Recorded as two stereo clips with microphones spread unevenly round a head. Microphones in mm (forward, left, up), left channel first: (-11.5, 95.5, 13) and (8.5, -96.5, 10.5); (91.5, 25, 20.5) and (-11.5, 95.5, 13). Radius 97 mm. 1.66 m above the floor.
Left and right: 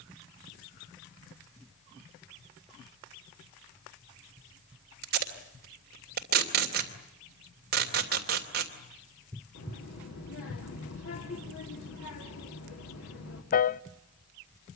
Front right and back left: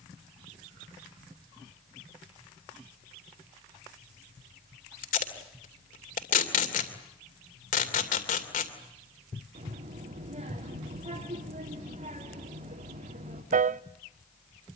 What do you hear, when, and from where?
5.0 s tape being pulled: 45° right, 2.5 m
9.6 s a child speaking: 110° left, 3 m
13.5 s a piano: 140° left, 0.5 m